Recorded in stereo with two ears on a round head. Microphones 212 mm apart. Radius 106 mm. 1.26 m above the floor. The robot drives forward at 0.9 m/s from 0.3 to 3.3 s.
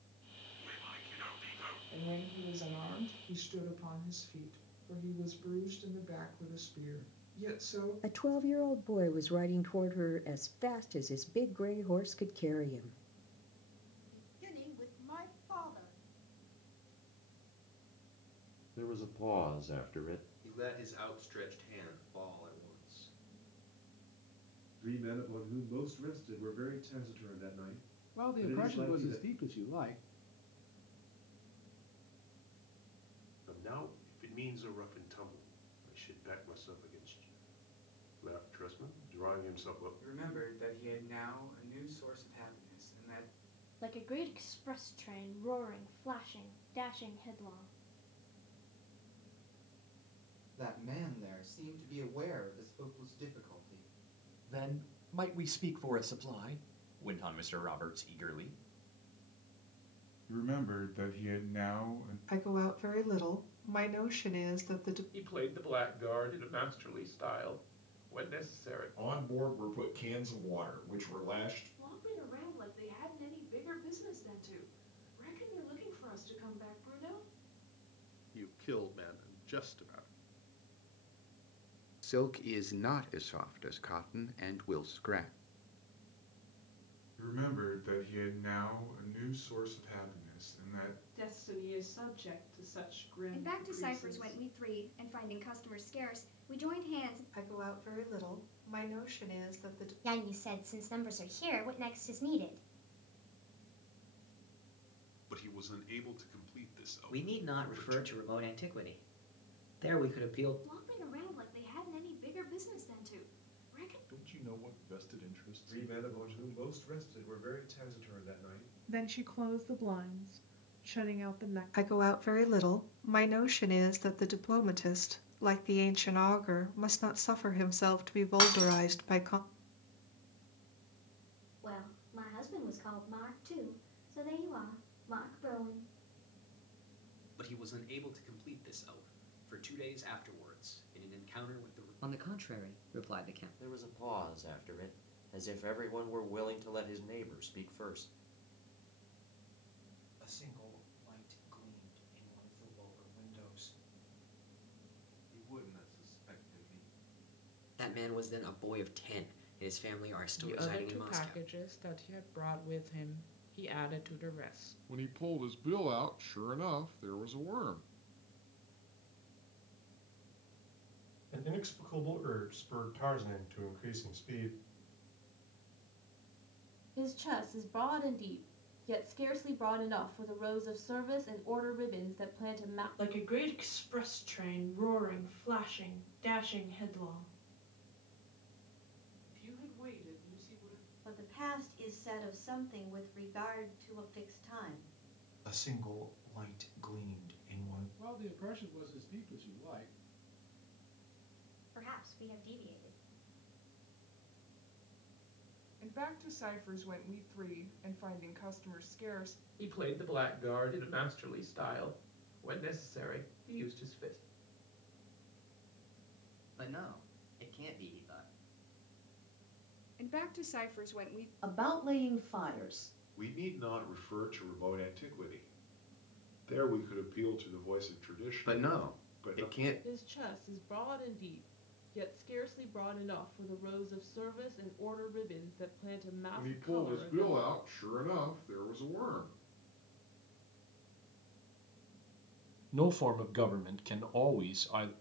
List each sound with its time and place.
0.6 s whispering: 5° right (ahead or behind), 2.5 m; by 1.8 s 10° right (ahead or behind), 1.7 m
1.9 s a woman speaking: 25° right (ahead or behind), 3 m; by 7.9 s 15° right (ahead or behind), 4 m
8.0 s a woman speaking: 10° left (ahead or behind), 0.5 m
14.1 s a woman speaking: 85° left, 2.0 m
18.8 s a man speaking: 30° left (ahead or behind), 0.8 m
20.4 s a man speaking: 60° left (ahead or behind), 4 m
24.8 s a man speaking: 25° right (ahead or behind), 2 m
28.2 s a man speaking: 75° left (ahead or behind), 0.6 m
33.5 s a man speaking: 75° left (ahead or behind), 3 m
40.0 s a man speaking: 45° left (ahead or behind), 5 m
43.8 s a woman speaking: 20° left (ahead or behind), 2 m
50.6 s a man speaking: 30° right (ahead or behind), 4.5 m
54.5 s a man speaking: 15° right (ahead or behind), 1.1 m
60.3 s a man speaking: 35° left (ahead or behind), 1.2 m
62.3 s a woman speaking: 35° left (ahead or behind), 1.4 m
65.1 s a woman speaking: 10° left (ahead or behind), 2.5 m
69.0 s a man speaking: 10° right (ahead or behind), 4.5 m
71.8 s a woman speaking: 70° left (ahead or behind), 4 m
78.3 s a man speaking: 50° left (ahead or behind), 0.8 m
82.0 s a man speaking: 45° left (ahead or behind), 0.5 m
87.2 s a man speaking: 65° left (ahead or behind), 4 m
91.2 s a woman speaking: 65° left (ahead or behind), 2.5 m
93.3 s a woman speaking: 40° left (ahead or behind), 2 m
97.3 s a woman speaking: 50° left (ahead or behind), 2.5 m
100.0 s a woman speaking: 10° right (ahead or behind), 1.8 m
105.3 s a man speaking: 80° left, 1.5 m
107.1 s a man speaking: 55° left (ahead or behind), 1.8 m
110.6 s a woman speaking: 65° left (ahead or behind), 3 m
114.1 s a man speaking: 5° right (ahead or behind), 2.5 m
115.7 s a man speaking: 25° left (ahead or behind), 6 m
118.9 s a woman speaking: 40° right (ahead or behind), 1.2 m
121.7 s a woman speaking: 45° left (ahead or behind), 0.6 m
128.4 s breaking glass: 20° left (ahead or behind), 1.5 m
131.6 s a woman speaking: 25° left (ahead or behind), 5 m
137.4 s a man speaking: 80° left, 2.5 m
142.0 s a man speaking: 35° right (ahead or behind), 1.1 m
143.6 s a man speaking: 15° left (ahead or behind), 1.4 m
150.2 s a man speaking: 10° left (ahead or behind), 6.5 m
155.3 s a man speaking: 10° left (ahead or behind), 6 m
157.8 s a man speaking: 60° left (ahead or behind), 1.1 m
160.4 s a woman speaking: 40° left (ahead or behind), 0.8 m
164.9 s a man speaking: 25° right (ahead or behind), 0.5 m
171.3 s a man speaking: 35° left (ahead or behind), 5.5 m
177.0 s a woman speaking: 15° right (ahead or behind), 1.6 m
183.0 s a woman speaking: 30° left (ahead or behind), 4.5 m
189.2 s a woman speaking: 5° right (ahead or behind), 5 m
191.1 s a woman speaking: 5° right (ahead or behind), 3 m
195.4 s a man speaking: 55° left (ahead or behind), 2.5 m
198.0 s a man speaking: 10° right (ahead or behind), 2.5 m
201.8 s a woman speaking: 85° left, 3 m
205.8 s a woman speaking: 10° right (ahead or behind), 1.8 m
209.6 s a woman speaking: 15° left (ahead or behind), 3.5 m
216.6 s a man speaking: 15° right (ahead or behind), 2.5 m
220.0 s a woman speaking: 35° left (ahead or behind), 0.9 m
221.4 s a woman speaking: 5° right (ahead or behind), 1.8 m
223.2 s a man speaking: 75° left (ahead or behind), 3.5 m
228.5 s a man speaking: 65° left (ahead or behind), 1.0 m
229.8 s a woman speaking: 40° left (ahead or behind), 0.8 m
236.3 s a man speaking: 55° left (ahead or behind), 2.5 m
242.7 s a man speaking: 20° right (ahead or behind), 1.1 m